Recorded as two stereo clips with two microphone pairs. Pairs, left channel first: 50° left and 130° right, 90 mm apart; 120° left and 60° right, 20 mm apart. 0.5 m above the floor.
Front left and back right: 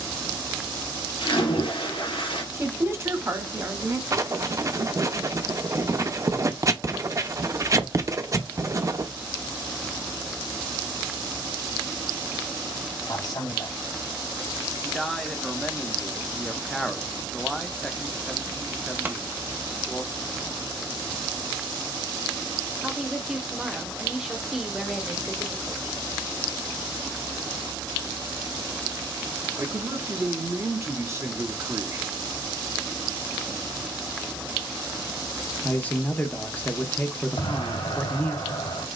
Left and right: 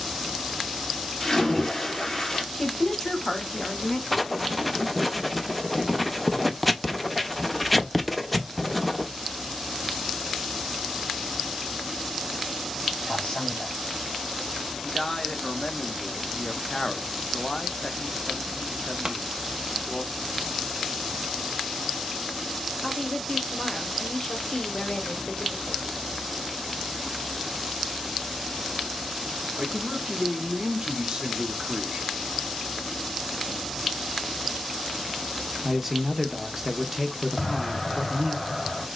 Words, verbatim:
It's been a true part of the argument. He died at Ermenonville, near Paris, July second, seventeen seventy-eight. Walter. I'll be with you tomorrow, and we shall see wherein is the difficulty. I could not give any name to these singular creations. I have seen other dogs that would take for the pond what we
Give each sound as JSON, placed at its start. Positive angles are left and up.
{"t": 1.2, "sound": "a splash", "azimuth_deg": 55, "distance_m": 2.0}
{"t": 2.5, "sound": "a woman speaking", "azimuth_deg": 180, "distance_m": 1.1}
{"t": 4.1, "sound": "writing", "azimuth_deg": -150, "distance_m": 0.6}
{"t": 13.0, "sound": "a man speaking", "azimuth_deg": 75, "distance_m": 2.0}
{"t": 14.8, "sound": "a man speaking", "azimuth_deg": 135, "distance_m": 0.7}
{"t": 19.0, "sound": "a pop", "azimuth_deg": -75, "distance_m": 0.8}
{"t": 22.8, "sound": "a woman speaking", "azimuth_deg": 155, "distance_m": 1.1}
{"t": 29.6, "sound": "a man speaking", "azimuth_deg": -85, "distance_m": 1.3}
{"t": 35.6, "sound": "a man speaking", "azimuth_deg": 0, "distance_m": 0.7}
{"t": 37.4, "sound": "an explosion", "azimuth_deg": 45, "distance_m": 3.0}